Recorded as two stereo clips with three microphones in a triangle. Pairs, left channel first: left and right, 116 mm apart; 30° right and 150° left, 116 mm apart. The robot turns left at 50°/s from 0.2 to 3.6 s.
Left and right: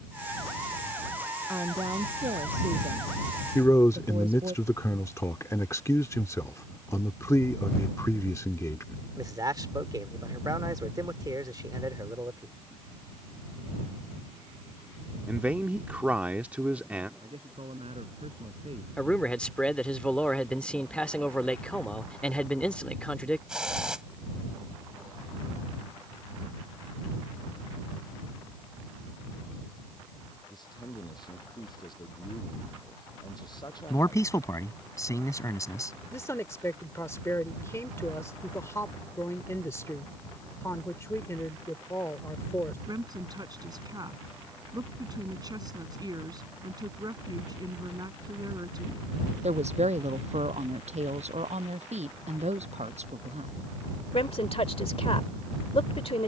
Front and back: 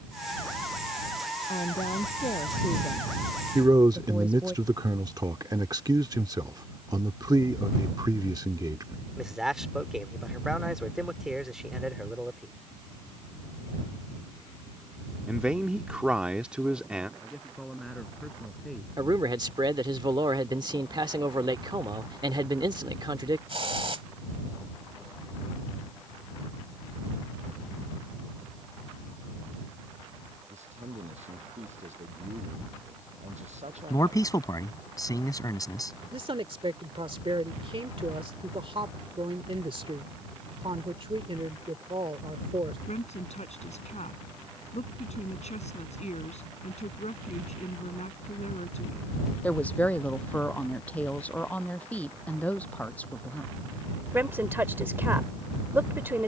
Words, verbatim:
I'm downstairs, Susan. He rose in the midst of the Colonel's talk and excused himself on the plea of a previous engagement. Missus Ashe spoke gaily, but her brown eyes were dim with tears as she ended her little appeal. In vain he cries to his aunt. I guess it's all a matter of personal taste. A rumor had spread that his volor had been seen passing over Lake Como and had been instantly contradicted. This tenderness increased as they grew together, and to such a... More peaceful party, seeing this earnestness. This unexpected prosperity came to us through the hop-growing industry, upon which we entered with all our force. Remsen touched his cap, looked between the chestnut's ears, and took refuge in vernacularity. There was very little fur on their tails or on their feet, and those parts were black. Remsen touched his cap, looked between the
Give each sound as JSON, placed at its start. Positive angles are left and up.
{"t": 1.5, "sound": "a woman speaking", "azimuth_deg": -25}
{"t": 3.5, "sound": "a man speaking", "azimuth_deg": 135}
{"t": 9.2, "sound": "a man speaking", "azimuth_deg": -125}
{"t": 15.3, "sound": "a man speaking", "azimuth_deg": -145}
{"t": 17.2, "sound": "a man speaking", "azimuth_deg": -120}
{"t": 19.0, "sound": "a man speaking", "azimuth_deg": 165}
{"t": 23.5, "sound": "a hiss", "azimuth_deg": -175}
{"t": 30.5, "sound": "a man speaking", "azimuth_deg": 140}
{"t": 33.9, "sound": "a man speaking", "azimuth_deg": 30}
{"t": 36.1, "sound": "a woman speaking", "azimuth_deg": 145}
{"t": 42.9, "sound": "a woman speaking", "azimuth_deg": -35}
{"t": 49.4, "sound": "a woman speaking", "azimuth_deg": -105}
{"t": 54.1, "sound": "a woman speaking", "azimuth_deg": 85}